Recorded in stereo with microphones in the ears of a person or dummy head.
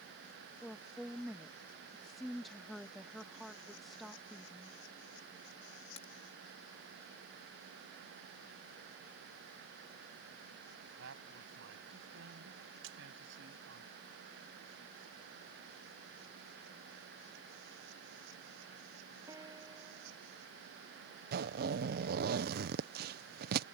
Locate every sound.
0.6 s a woman speaking: 10° right (ahead or behind)
6.0 s a crack: 40° left (ahead or behind)
11.0 s a man speaking: 80° right
12.8 s a splash: 60° right (ahead or behind)
19.3 s a piano: 30° right (ahead or behind)
21.3 s a zipper: 65° right (ahead or behind)